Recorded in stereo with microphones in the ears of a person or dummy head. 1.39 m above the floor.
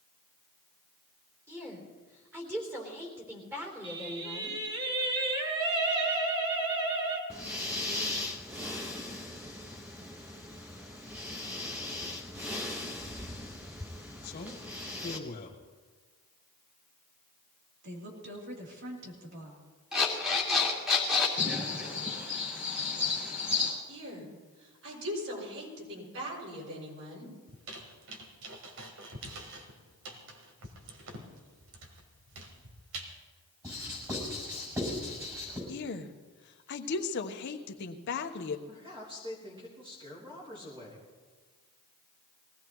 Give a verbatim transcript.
Dear, I do so hate to think badly of anyone. So, farewell. They looked over the front of the ball. Dear, I do so hate to think badly of anyone. Dear, I do so hate to think badly of... Perhaps they think it will scare robbers away.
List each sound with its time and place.
1.5 s a woman speaking: 10° right (ahead or behind), 3.5 m
3.8 s singing: 30° right (ahead or behind), 3 m
7.3 s breathing: 5° right (ahead or behind), 0.7 m
14.2 s a man speaking: 50° left (ahead or behind), 1.7 m
17.8 s a woman speaking: 65° right (ahead or behind), 3.5 m
19.9 s an alarm clock: centre (ahead or behind), 2.5 m
21.4 s a bird: 5° right (ahead or behind), 4.5 m
23.9 s a woman speaking: 65° right (ahead or behind), 6.5 m
27.5 s a squeak: 65° right (ahead or behind), 2.5 m
33.6 s writing: 20° right (ahead or behind), 6.5 m
35.7 s a woman speaking: 55° left (ahead or behind), 1.1 m
38.7 s a man speaking: 25° right (ahead or behind), 3.5 m